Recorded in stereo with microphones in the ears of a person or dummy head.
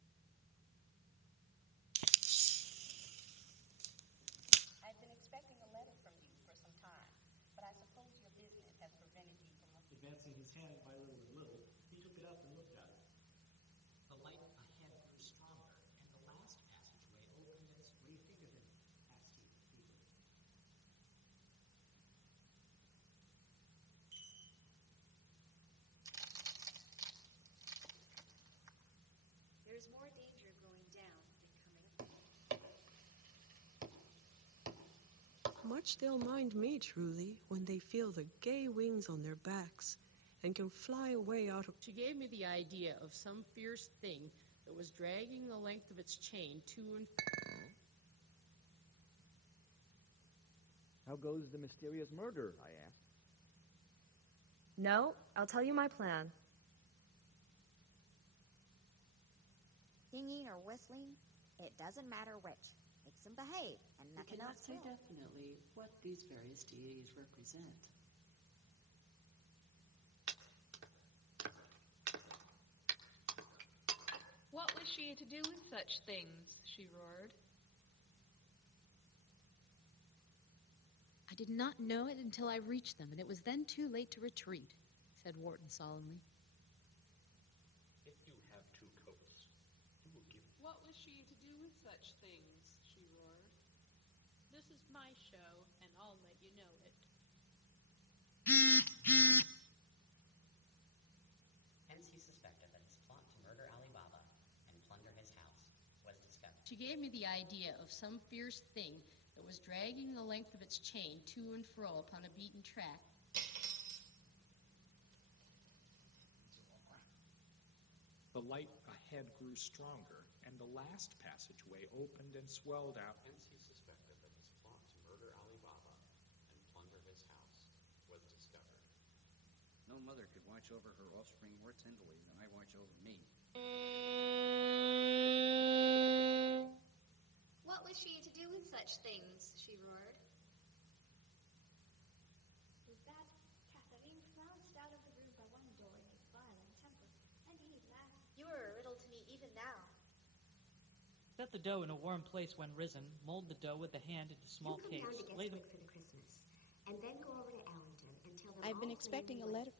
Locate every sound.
1.9 s tape being pulled: 35° right (ahead or behind), 0.5 m
4.8 s a woman speaking: 15° right (ahead or behind), 6 m
9.9 s a man speaking: 10° right (ahead or behind), 9.5 m
14.1 s a man speaking: 75° right (ahead or behind), 9.5 m
18.0 s a man speaking: 10° right (ahead or behind), 9.5 m
24.1 s a chime: 70° right (ahead or behind), 3 m
26.1 s a crack: 25° right (ahead or behind), 5 m
29.6 s a woman speaking: 65° right (ahead or behind), 4.5 m
32.0 s tapping: 55° right (ahead or behind), 2.5 m
35.6 s a woman speaking: 80° right, 0.5 m
41.8 s a woman speaking: 60° right (ahead or behind), 0.8 m
47.2 s a clink: 55° right (ahead or behind), 0.6 m
51.1 s a man speaking: 10° left (ahead or behind), 0.5 m
54.8 s a woman speaking: 55° right (ahead or behind), 0.6 m
60.1 s a woman speaking: 15° right (ahead or behind), 0.7 m
64.2 s a woman speaking: 45° right (ahead or behind), 2.5 m
70.3 s chopping: 70° right (ahead or behind), 2.5 m
74.5 s a woman speaking: 5° left (ahead or behind), 1.5 m
81.3 s a woman speaking: 50° left (ahead or behind), 0.6 m
88.0 s a man speaking: 10° left (ahead or behind), 5.5 m
90.6 s a woman speaking: 35° left (ahead or behind), 3 m
94.5 s a woman speaking: 5° right (ahead or behind), 2.5 m
98.5 s a phone buzzing: 10° left (ahead or behind), 1.2 m
101.9 s a man speaking: 35° left (ahead or behind), 5.5 m
106.7 s a woman speaking: 60° left (ahead or behind), 1.7 m
113.3 s cutlery clinking: 50° right (ahead or behind), 2.5 m
118.3 s a man speaking: 60° left (ahead or behind), 1.5 m
123.2 s a man speaking: 30° left (ahead or behind), 5.5 m
129.9 s a man speaking: 65° right (ahead or behind), 1.8 m
133.6 s a violin: 35° right (ahead or behind), 0.7 m
137.6 s a woman speaking: 80° right, 4 m
142.9 s a woman speaking: 65° right (ahead or behind), 4.5 m
148.4 s a woman speaking: 5° left (ahead or behind), 4 m
151.4 s a man speaking: 30° right (ahead or behind), 1.0 m
154.6 s a woman speaking: 50° left (ahead or behind), 4 m
158.6 s a woman speaking: 30° left (ahead or behind), 0.5 m